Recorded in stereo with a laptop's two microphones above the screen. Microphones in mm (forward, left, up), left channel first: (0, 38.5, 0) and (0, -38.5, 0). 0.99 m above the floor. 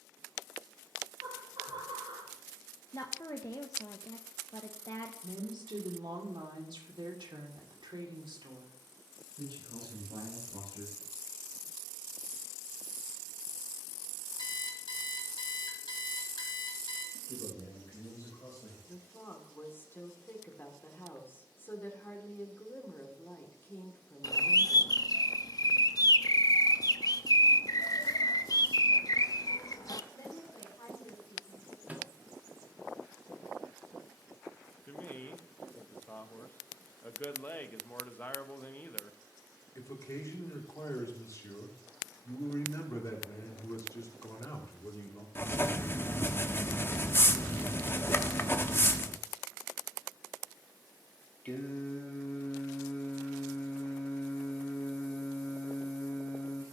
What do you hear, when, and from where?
1.2 s laughter: 75° right (ahead or behind), 4.5 m; by 2.3 s 80° right, 5.5 m
2.9 s a woman speaking: 45° left (ahead or behind), 0.7 m
5.2 s a woman speaking: 85° right, 2.5 m
9.4 s a man speaking: 85° right, 6.5 m
14.4 s an alarm clock: 80° left, 3 m
17.1 s a man speaking: 45° left (ahead or behind), 3.5 m
18.9 s a woman speaking: 30° left (ahead or behind), 2.5 m
24.2 s a bird: 50° left (ahead or behind), 0.5 m
30.1 s a woman speaking: 50° left (ahead or behind), 2.5 m
31.9 s a microwave: 20° right (ahead or behind), 1.5 m
34.9 s a man speaking: 25° left (ahead or behind), 0.6 m
39.8 s a man speaking: 45° left (ahead or behind), 2.5 m
45.4 s writing: 30° left (ahead or behind), 0.7 m
51.5 s singing: 20° left (ahead or behind), 1.3 m